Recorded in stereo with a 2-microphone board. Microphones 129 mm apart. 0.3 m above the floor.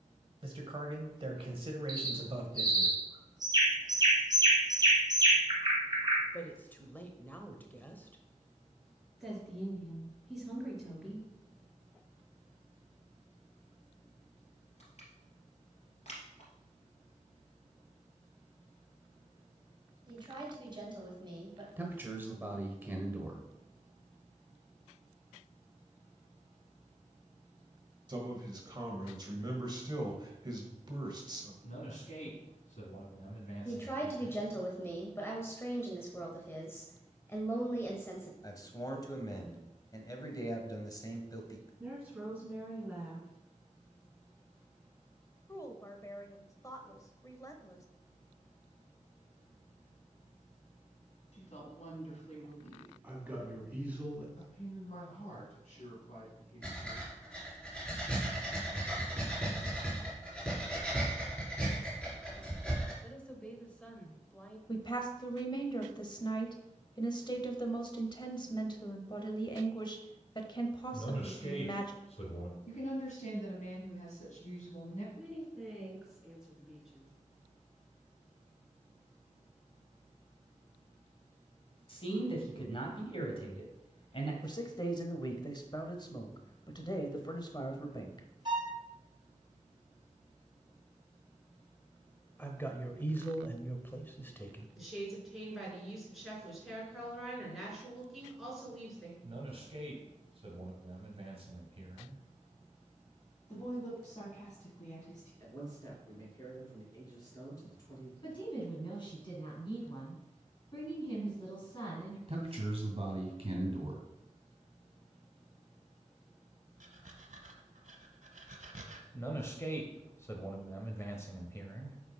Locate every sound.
0.4 s a man speaking: 40° right (ahead or behind), 1.2 m
1.9 s a bird: 30° right (ahead or behind), 2 m
6.3 s a woman speaking: 15° left (ahead or behind), 1.0 m
9.2 s a woman speaking: centre (ahead or behind), 4 m
14.8 s crushing: 55° left (ahead or behind), 2.5 m
20.1 s a woman speaking: 35° right (ahead or behind), 2.5 m
21.8 s a man speaking: 15° right (ahead or behind), 1.3 m
28.1 s a man speaking: 30° right (ahead or behind), 1.5 m
31.6 s a man speaking: 65° left (ahead or behind), 2.5 m
33.6 s a woman speaking: 20° left (ahead or behind), 1.0 m
38.4 s a man speaking: 30° left (ahead or behind), 1.3 m
41.8 s a woman speaking: 10° right (ahead or behind), 3 m
45.5 s a woman speaking: 25° left (ahead or behind), 0.9 m
51.3 s a woman speaking: 55° left (ahead or behind), 2.5 m
53.0 s a man speaking: 15° right (ahead or behind), 2.5 m
54.4 s a man speaking: 55° left (ahead or behind), 2.5 m
56.6 s breathing: 10° left (ahead or behind), 4 m
63.0 s a woman speaking: 10° left (ahead or behind), 1.3 m
64.7 s a woman speaking: 35° left (ahead or behind), 1.1 m
70.9 s a man speaking: 50° left (ahead or behind), 3.5 m
72.7 s a woman speaking: 65° left (ahead or behind), 2.5 m
75.2 s a woman speaking: 5° right (ahead or behind), 3.5 m
81.9 s a man speaking: 45° left (ahead or behind), 1.9 m
84.4 s a man speaking: 35° left (ahead or behind), 1.0 m
88.5 s a violin: 35° right (ahead or behind), 1.9 m
92.4 s a man speaking: 15° left (ahead or behind), 0.9 m
94.8 s a woman speaking: centre (ahead or behind), 4 m
99.2 s a man speaking: 45° right (ahead or behind), 2 m
103.5 s a woman speaking: 40° left (ahead or behind), 2.5 m
105.4 s a man speaking: 25° left (ahead or behind), 4 m
108.2 s a woman speaking: 35° left (ahead or behind), 4 m
112.3 s a man speaking: 45° right (ahead or behind), 2 m
116.8 s breathing: 70° right (ahead or behind), 0.9 m
119.1 s a man speaking: 20° left (ahead or behind), 1.0 m